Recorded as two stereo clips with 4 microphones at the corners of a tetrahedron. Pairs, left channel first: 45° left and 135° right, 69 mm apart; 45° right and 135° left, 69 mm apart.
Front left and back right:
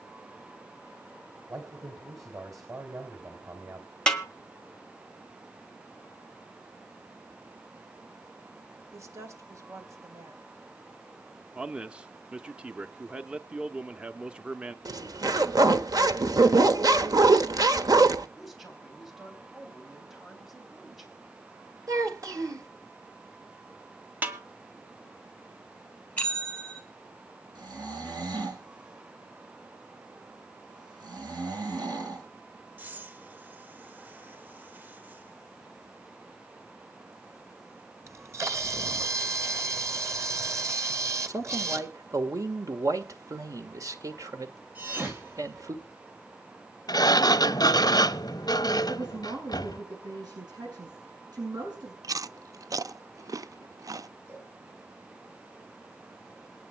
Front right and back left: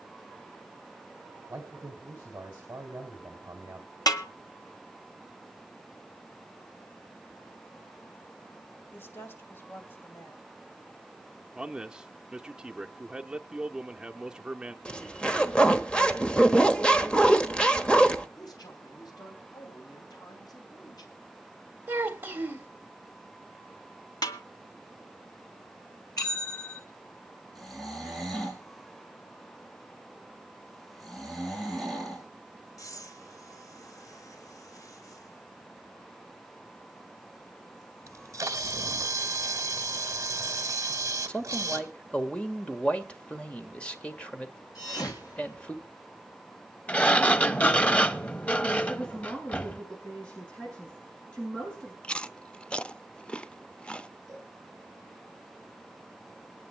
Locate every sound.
1.5 s a man speaking: 170° right, 3.5 m
4.1 s a snare drum: 35° right, 1.5 m
8.9 s a woman speaking: 95° right, 2.5 m
11.6 s a man speaking: 175° right, 0.7 m
14.8 s a zipper: 120° right, 1.2 m
18.4 s a man speaking: 50° right, 3.5 m
21.9 s a child speaking: 165° right, 1.6 m
24.2 s a snare drum: 70° right, 1.7 m
26.2 s a bell: 25° right, 3 m
27.6 s snoring: 135° right, 6 m
32.8 s breathing: 70° right, 1.1 m
38.1 s a camera shutter: straight behind, 1.6 m
41.3 s a man speaking: 115° right, 1.9 m
44.8 s a thud: 70° right, 6 m
46.9 s a sliding door: 25° left, 0.8 m
48.9 s a woman speaking: 120° right, 7.5 m
52.0 s chewing: 115° right, 0.5 m
54.3 s a cowbell: straight behind, 6.5 m